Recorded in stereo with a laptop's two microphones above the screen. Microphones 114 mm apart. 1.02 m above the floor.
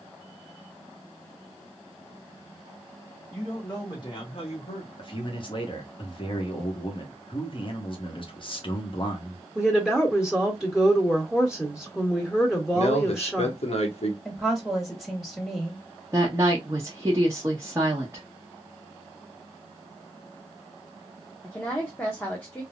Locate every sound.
3.3 s a man speaking: 25° left (ahead or behind), 1.5 m; by 4.9 s 70° left (ahead or behind), 1.2 m
5.0 s a man speaking: 45° left (ahead or behind), 0.9 m
9.6 s a woman speaking: 5° right (ahead or behind), 1.2 m
12.7 s a man speaking: 65° left (ahead or behind), 0.9 m
14.2 s a woman speaking: centre (ahead or behind), 1.5 m
16.1 s a woman speaking: 20° right (ahead or behind), 0.9 m
21.4 s a woman speaking: 15° left (ahead or behind), 0.6 m